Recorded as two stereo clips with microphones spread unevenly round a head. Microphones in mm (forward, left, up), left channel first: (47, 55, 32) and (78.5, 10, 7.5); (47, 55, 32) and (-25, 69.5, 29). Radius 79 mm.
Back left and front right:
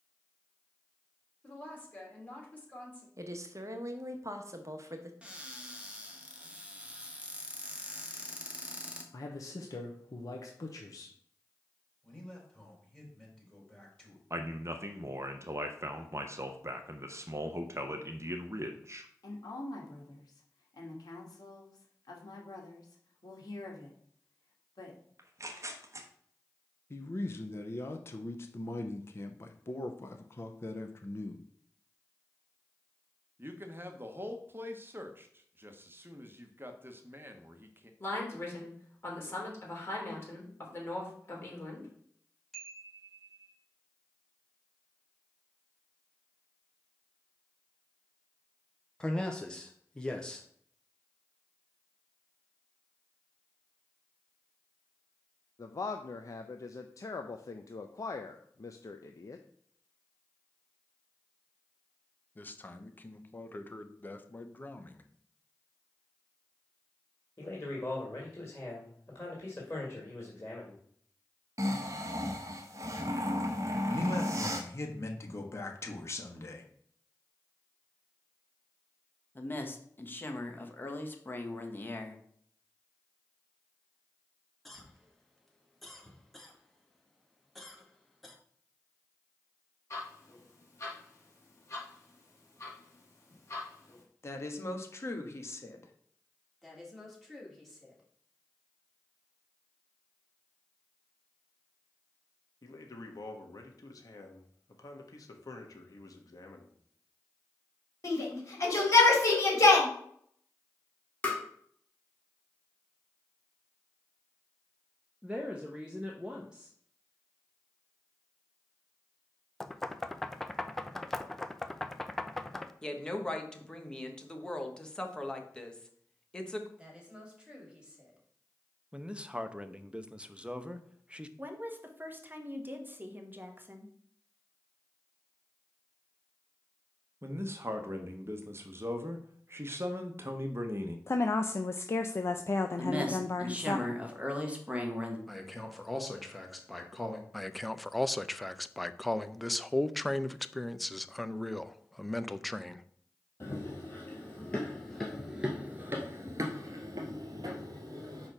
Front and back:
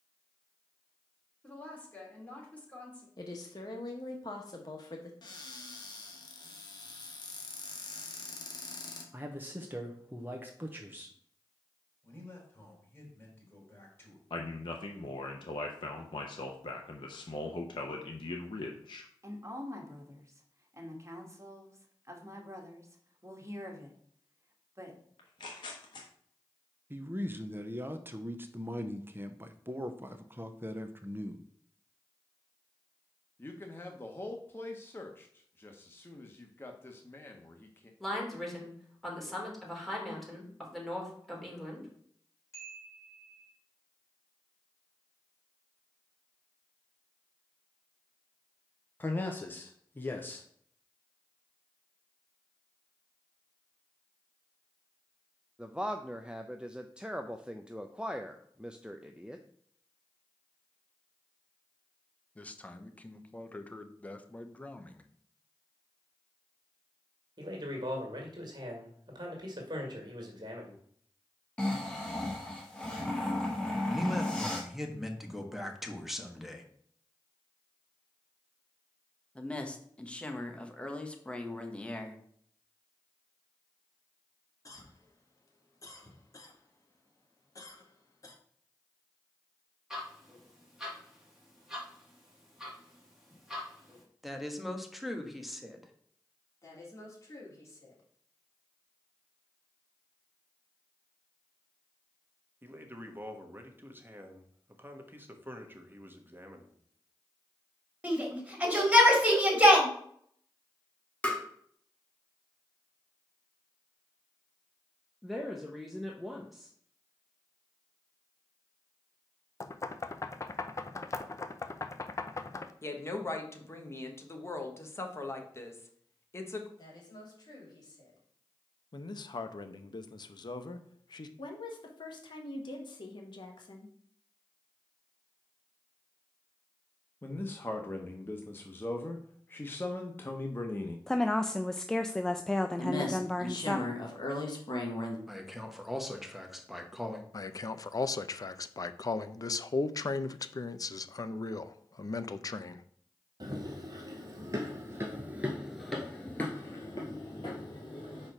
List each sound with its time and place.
1.4 s a woman speaking: 60° left, 3 m
3.2 s a woman speaking: 60° right, 1.0 m
5.2 s a cupboard door: 10° left, 1.7 m
9.1 s a man speaking: 120° left, 0.9 m
12.0 s a man speaking: 50° left, 4 m
14.3 s a man speaking: 30° right, 0.7 m
19.2 s a woman speaking: 120° left, 1.8 m
25.2 s tearing paper: 45° right, 1.1 m
26.9 s a man speaking: 170° left, 0.6 m
33.4 s a man speaking: 75° right, 0.8 m
38.0 s a woman speaking: 80° left, 3 m
42.5 s a chime: 40° left, 3.5 m
49.0 s a man speaking: 25° left, 0.8 m
55.6 s a man speaking: 90° left, 0.5 m
62.4 s a man speaking: 55° left, 0.9 m
67.4 s a man speaking: 165° right, 1.7 m
71.6 s snoring: 95° right, 0.6 m
73.9 s a man speaking: 85° left, 1.4 m
79.3 s a man speaking: 65° left, 1.3 m
84.7 s a cough: 30° left, 1.9 m
89.9 s ticking: 85° left, 2.5 m
94.2 s a woman speaking: 80° left, 1.4 m
96.6 s a woman speaking: 35° left, 3 m
102.6 s a man speaking: 110° left, 1.4 m
108.0 s a shout: 95° left, 3.5 m
111.2 s tapping: 60° left, 2.0 m
115.2 s a woman speaking: 105° right, 0.6 m
119.6 s knocking: 20° left, 0.6 m
122.8 s a woman speaking: 40° left, 1.4 m
126.8 s a woman speaking: 10° left, 3 m
128.9 s a man speaking: 10° left, 0.8 m
131.4 s a woman speaking: 10° right, 1.3 m
137.2 s a man speaking: 80° right, 0.7 m
141.1 s a woman speaking: 75° left, 0.5 m
142.8 s a man speaking: 5° right, 1.5 m
145.3 s a man speaking: 110° right, 0.8 m
147.3 s a man speaking: 30° left, 0.5 m
153.4 s running footsteps: 145° left, 1.9 m; by 158.3 s 45° right, 2 m